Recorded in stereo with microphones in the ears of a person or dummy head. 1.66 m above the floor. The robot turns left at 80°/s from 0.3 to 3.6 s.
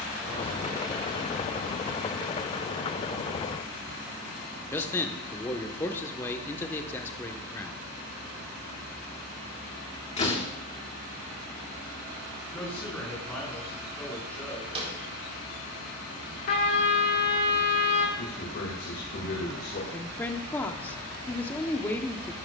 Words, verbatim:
Just then, the warrior forced his way into the exasperated crowd. Considering it mindless to kill a judge. Mister Francis committed something. Friend Fox, he was only waiting to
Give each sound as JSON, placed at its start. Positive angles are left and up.
{"t": 4.7, "sound": "a man speaking", "side_deg": 10, "distance_m": 1.3}
{"t": 10.2, "sound": "a door slam", "side_deg": 40, "distance_m": 1.5}
{"t": 12.5, "sound": "a man speaking", "side_deg": 10, "distance_m": 5.0}
{"t": 14.8, "sound": "a snare drum", "side_deg": -35, "distance_m": 4.0}
{"t": 16.5, "sound": "a trumpet", "side_deg": 55, "distance_m": 1.8}
{"t": 18.2, "sound": "a man speaking", "side_deg": 55, "distance_m": 2.5}
{"t": 19.9, "sound": "a woman speaking", "side_deg": 5, "distance_m": 1.0}